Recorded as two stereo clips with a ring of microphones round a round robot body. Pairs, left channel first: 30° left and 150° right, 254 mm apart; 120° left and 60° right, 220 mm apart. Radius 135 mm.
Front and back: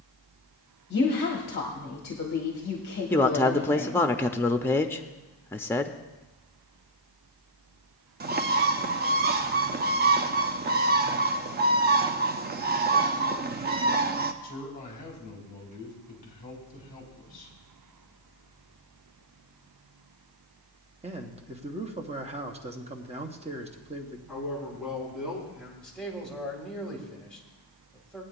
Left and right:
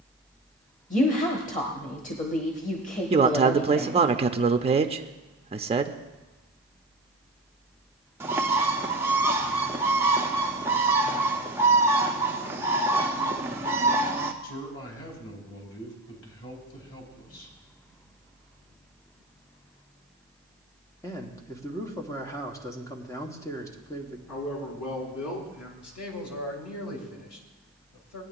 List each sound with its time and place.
0.9 s a woman speaking: 70° left, 1.5 m
3.1 s a man speaking: 40° right, 0.6 m
8.2 s a bird: 135° right, 0.8 m
14.4 s a man speaking: 90° left, 4 m
21.0 s a man speaking: straight behind, 1.1 m
24.3 s a man speaking: 125° left, 5 m
25.8 s a man speaking: 115° left, 3 m